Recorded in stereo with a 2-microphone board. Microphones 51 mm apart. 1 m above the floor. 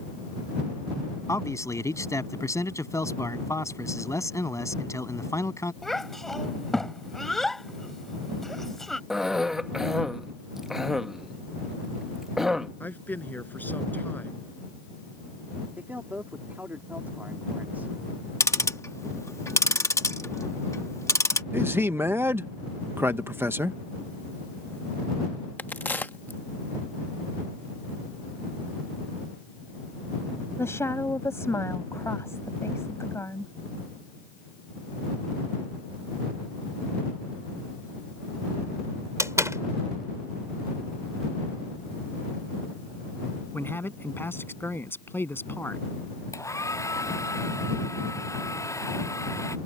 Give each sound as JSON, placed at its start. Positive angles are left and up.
{"t": 1.3, "sound": "a man speaking", "side_deg": 85}
{"t": 5.8, "sound": "a child speaking", "side_deg": 5}
{"t": 9.1, "sound": "a cough", "side_deg": -10}
{"t": 12.8, "sound": "a man speaking", "side_deg": 35}
{"t": 15.8, "sound": "a man speaking", "side_deg": -35}
{"t": 18.4, "sound": "ticking", "side_deg": 80}
{"t": 21.5, "sound": "a man speaking", "side_deg": -50}
{"t": 25.6, "sound": "a crack", "side_deg": 40}
{"t": 30.6, "sound": "a woman speaking", "side_deg": 60}
{"t": 39.2, "sound": "a door slam", "side_deg": -80}
{"t": 43.5, "sound": "a man speaking", "side_deg": 45}
{"t": 46.3, "sound": "a hair dryer", "side_deg": 85}